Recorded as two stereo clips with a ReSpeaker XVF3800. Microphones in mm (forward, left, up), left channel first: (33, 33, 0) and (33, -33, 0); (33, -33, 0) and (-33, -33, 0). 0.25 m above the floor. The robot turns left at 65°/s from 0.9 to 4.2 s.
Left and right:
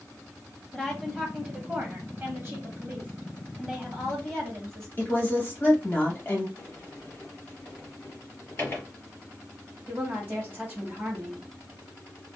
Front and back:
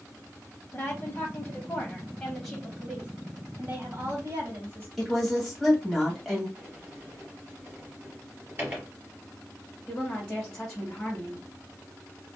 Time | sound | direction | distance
0.7 | a woman speaking | 15° left | 1.1 m
5.0 | a woman speaking | 90° left | 1.0 m
6.6 | a sliding door | 135° left | 1.2 m
9.9 | a woman speaking | 75° right | 1.3 m